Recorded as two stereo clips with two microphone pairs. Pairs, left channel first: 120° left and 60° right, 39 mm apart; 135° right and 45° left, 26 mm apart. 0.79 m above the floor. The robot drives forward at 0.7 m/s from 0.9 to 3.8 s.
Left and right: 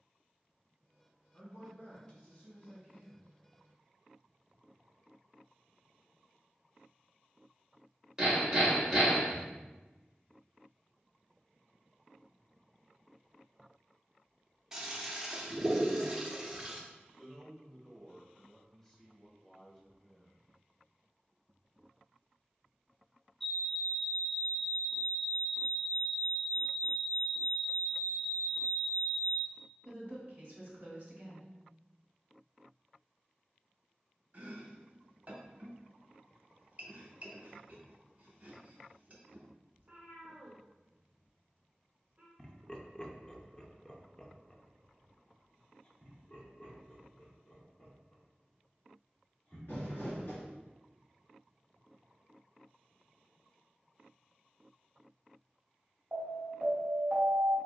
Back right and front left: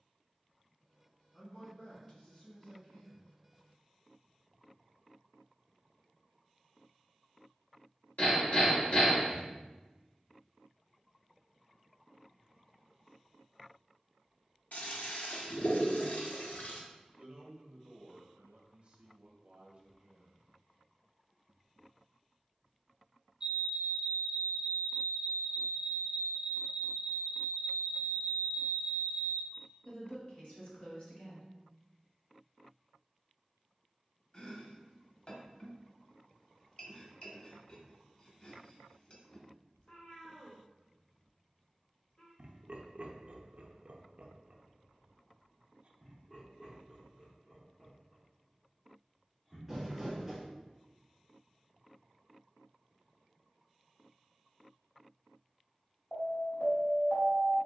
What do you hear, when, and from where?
1.3 s a man speaking: straight behind, 1.1 m
8.2 s hammering: 140° right, 1.9 m
14.7 s a toilet flushing: 135° right, 0.6 m
17.2 s a man speaking: 50° left, 0.9 m
23.4 s a fire alarm: 60° left, 1.5 m
29.9 s a woman speaking: 105° right, 1.7 m
34.3 s chopping: 100° right, 0.9 m
39.7 s a cat meowing: 120° right, 1.3 m
42.4 s laughter: 60° left, 0.5 m
46.0 s laughter: 165° left, 1.6 m
49.7 s crumpling: 135° left, 1.8 m
56.1 s an alarm: 115° right, 1.8 m